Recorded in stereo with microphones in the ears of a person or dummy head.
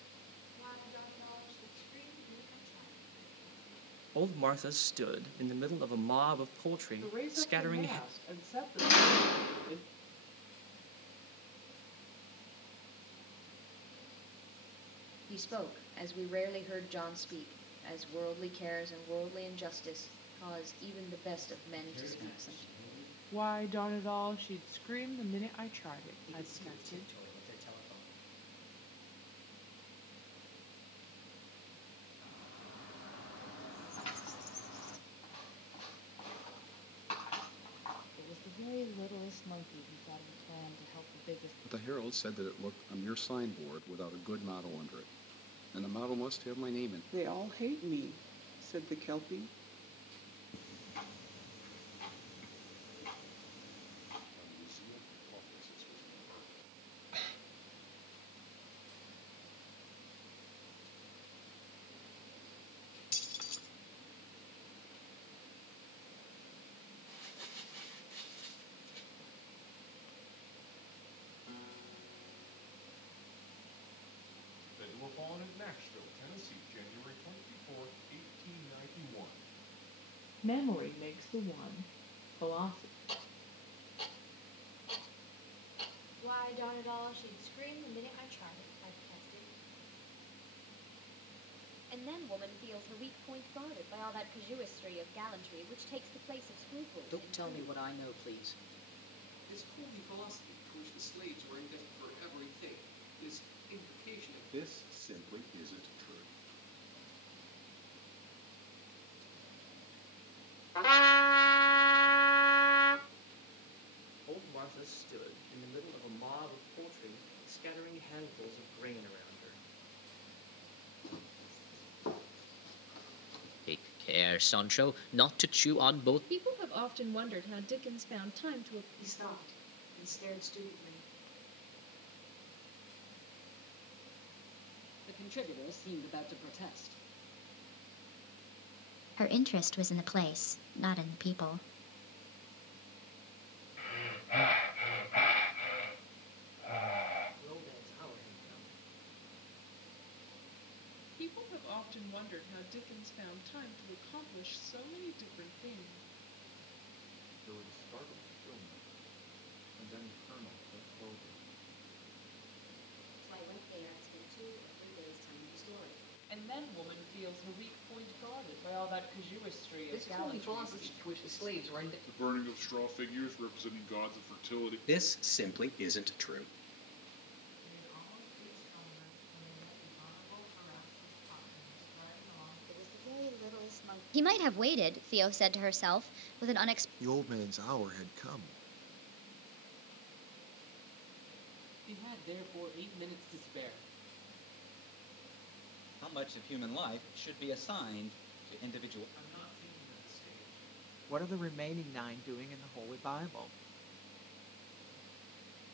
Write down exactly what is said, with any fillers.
Old Martha stood in the middle of a mob of poultry, scattering... And set the in He spoke, as we rarely heard John speak, as worldly cares and worldly injustice cause even the best of men to speak sometimes. Why, darn it all, she'd scream the minute I tried it, I suggested. It was the very littlest monkey who thought of a plan to help the biggest. But the Herald said that it looked a mere signboard without a good motto under it. And the motto must have my name in it. They all hate me, said the Kelpie. Said to have fallen at Nashville, Tennessee, January twenty-fourth, eighteen ninety-one. Memory makes the one. Philosophy. Why, darn it all, she'd scream the minute I tried it, I protested. And then woman feels her weak point guarded by all that casuistry of gallantry which takes the place of scruples. Don't tell me what I know, please. This holy philosophy to which the slaves are indebted for everything, this implication of... This simply isn't true. Old Martha stood in the middle of a mob of poultry, scattering handfuls of grain around her. Take care, Sancho, not to chew on both. People have often wondered how Dickens found time to... He stopped and stared stupidly. The contributor seemed about to protest. Her interest was in the place, not in the people. Romance howling now. People have often wondered how Dickens found time to accomplish so many different things. There was a startled stillness, and then the Colonel said slowly. So I went there and spent two or three days telling the story. And then woman feels her weak point guarded by all that casuistry of this gallantry. This holy philosophy to which the slaves were indebted. The burning of straw figures representing gods of fertility. This simply isn't true. They had almost reached Elmhurst when they met the Honorable Erastus Hopkins striding along. It was the very littlest monkey. He might have waited, Theo said to herself, with an unexpected... The old man's hour had come. He had therefore eight minutes to spare. How much of human life should be assigned to individual... I'm not thinking of the stage. What are the remaining nine doing in the Holy Bible?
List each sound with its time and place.
0.6 s a woman speaking: 80° left, 9 m
4.2 s a man speaking: 70° right (ahead or behind), 0.8 m
7.0 s a woman speaking: 15° left (ahead or behind), 6 m
8.8 s a door slam: 85° left, 8 m
15.3 s a woman speaking: centre (ahead or behind), 3 m
21.8 s a man speaking: 65° left (ahead or behind), 10 m
23.3 s a woman speaking: 5° left (ahead or behind), 0.9 m
26.3 s a man speaking: 50° left (ahead or behind), 5.5 m
32.2 s a bird: 70° left (ahead or behind), 2.5 m
34.0 s scissors: 30° left (ahead or behind), 5.5 m
38.2 s a woman speaking: 45° left (ahead or behind), 1.2 m
41.6 s a man speaking: 5° left (ahead or behind), 1.1 m
47.1 s a woman speaking: 20° right (ahead or behind), 1.3 m
50.5 s ticking: 45° left (ahead or behind), 2.5 m
54.4 s a man speaking: 65° left (ahead or behind), 3 m
57.1 s breathing: 45° right (ahead or behind), 1.8 m
63.1 s keys jangling: 55° left (ahead or behind), 3 m
67.1 s crumpling: 10° left (ahead or behind), 4.5 m
71.5 s a guitar: 75° left (ahead or behind), 10 m
74.8 s a man speaking: 55° left (ahead or behind), 6.5 m
80.4 s a woman speaking: 30° left (ahead or behind), 1.4 m
83.1 s ticking: 30° left (ahead or behind), 2.5 m
86.2 s a woman speaking: 40° left (ahead or behind), 5.5 m
91.9 s a woman speaking: 10° right (ahead or behind), 2.5 m
97.1 s a woman speaking: 65° left (ahead or behind), 3 m
99.5 s a man speaking: 85° left, 9 m
104.5 s a man speaking: 30° right (ahead or behind), 1.7 m
110.8 s a trumpet: 20° left (ahead or behind), 1.9 m
114.3 s a man speaking: 50° left (ahead or behind), 3.5 m
121.0 s running footsteps: 60° left (ahead or behind), 3 m
123.7 s a man speaking: 60° left (ahead or behind), 0.5 m
126.3 s a woman speaking: 45° right (ahead or behind), 1.0 m
129.0 s a woman speaking: 85° left, 8.5 m
135.1 s a man speaking: 40° left (ahead or behind), 1.7 m
139.2 s a woman speaking: 80° left, 0.8 m
143.8 s breathing: 40° left (ahead or behind), 2 m
147.4 s a man speaking: 20° left (ahead or behind), 4.5 m
151.2 s a woman speaking: 50° left (ahead or behind), 3 m
157.4 s a man speaking: 10° left (ahead or behind), 4 m
163.2 s a woman speaking: 60° left (ahead or behind), 9 m
166.3 s a woman speaking: 25° left (ahead or behind), 7 m
169.9 s a man speaking: 15° left (ahead or behind), 3.5 m
172.1 s a man speaking: 55° left (ahead or behind), 2.5 m
174.9 s a man speaking: 55° left (ahead or behind), 1.6 m
177.6 s a woman speaking: 45° left (ahead or behind), 9.5 m
182.7 s a woman speaking: 85° right, 1.4 m
184.1 s a woman speaking: 65° right (ahead or behind), 0.6 m
187.0 s a man speaking: 75° right (ahead or behind), 0.5 m
191.9 s a man speaking: 30° right (ahead or behind), 2.5 m
196.0 s a man speaking: 30° left (ahead or behind), 1.9 m
199.2 s a man speaking: 80° left, 9.5 m
201.1 s a woman speaking: centre (ahead or behind), 0.6 m